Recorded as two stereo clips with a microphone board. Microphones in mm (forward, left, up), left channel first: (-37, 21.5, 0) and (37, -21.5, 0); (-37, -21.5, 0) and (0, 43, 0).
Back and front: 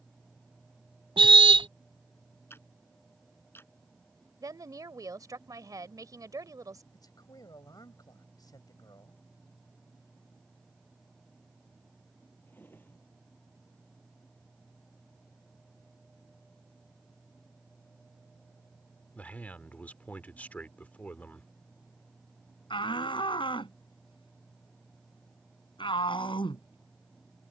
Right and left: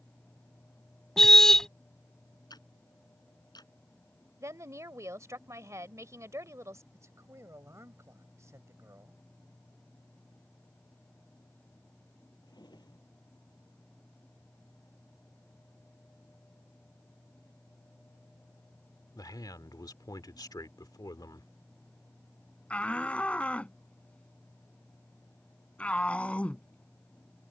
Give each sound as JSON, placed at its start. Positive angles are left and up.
{"t": 1.2, "sound": "a car horn", "azimuth_deg": -35}
{"t": 2.5, "sound": "ticking", "azimuth_deg": -145}
{"t": 4.4, "sound": "a woman speaking", "azimuth_deg": 15}
{"t": 6.9, "sound": "a man speaking", "azimuth_deg": 110}
{"t": 12.4, "sound": "a drawer", "azimuth_deg": -145}
{"t": 19.1, "sound": "a man speaking", "azimuth_deg": -140}
{"t": 22.7, "sound": "a shout", "azimuth_deg": 165}